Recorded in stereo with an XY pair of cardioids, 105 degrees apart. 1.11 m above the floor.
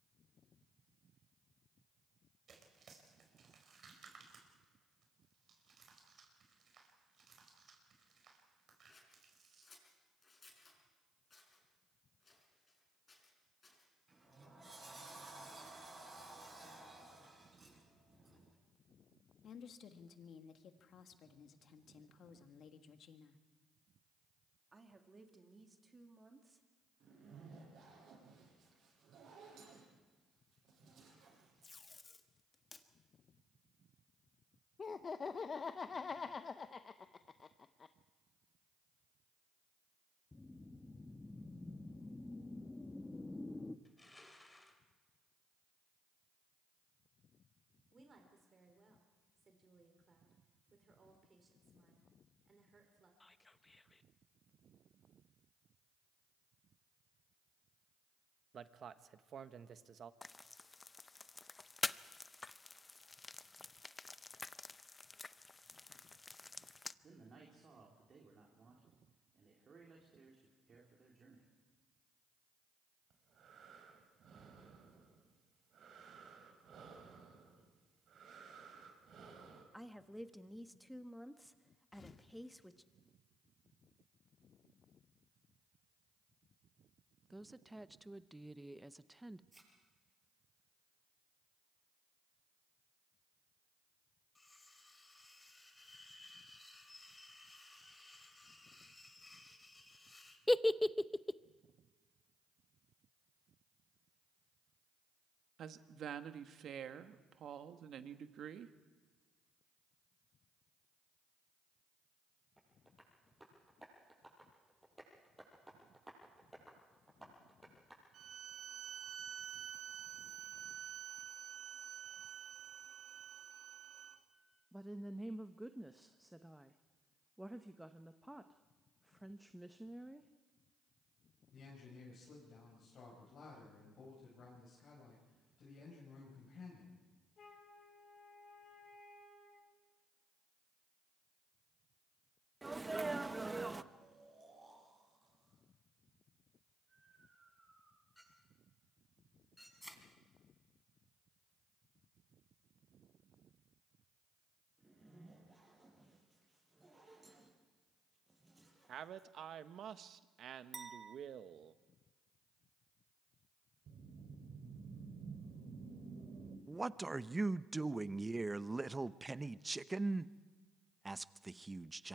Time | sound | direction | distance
2.5 | tearing paper | 50° right | 5 m
8.9 | scissors | 30° left | 6.5 m
14.1 | a sliding door | 25° right | 9 m
19.4 | a woman speaking | 65° left | 1.7 m
24.7 | a woman speaking | 20° right | 2.5 m
27.0 | a zipper | 60° right | 9 m
31.6 | tape being pulled | 35° left | 1.6 m
34.8 | laughter | 35° left | 0.7 m
40.3 | a whoosh | 20° left | 1.0 m
43.9 | crushing | 15° left | 3 m
47.9 | a woman speaking | 30° right | 4 m
53.2 | whispering | 20° left | 1.1 m
58.5 | a man speaking | 50° right | 1.2 m
60.2 | frying | 25° left | 0.5 m
67.0 | a man speaking | 40° right | 3.5 m
73.1 | breathing | 60° right | 4 m
79.7 | a woman speaking | 5° left | 1.4 m
81.9 | a thud | 40° left | 1.3 m
87.3 | a woman speaking | 5° right | 0.7 m
89.5 | a thud | 10° right | 7 m
94.3 | cutlery clinking | 20° left | 3.5 m
100.5 | a giggle | 10° left | 0.5 m
105.6 | a woman speaking | 60° right | 1.3 m
112.6 | tapping | 5° right | 8.5 m
118.1 | a violin | 65° right | 2 m
124.7 | a woman speaking | straight ahead | 0.8 m
131.5 | a man speaking | 55° left | 5 m
137.4 | a flute | 50° left | 5 m
142.6 | a sneeze | 15° right | 1.2 m
143.9 | snoring | 35° right | 7.5 m
148.2 | a clink | 5° left | 8.5 m
149.8 | a thud | 5° left | 3 m
154.8 | a zipper | 15° right | 6.5 m
158.9 | a man speaking | 60° right | 1.1 m
160.7 | a clink | 25° right | 0.9 m
163.9 | a whoosh | 60° right | 2.5 m
166.7 | a man speaking | 15° right | 0.6 m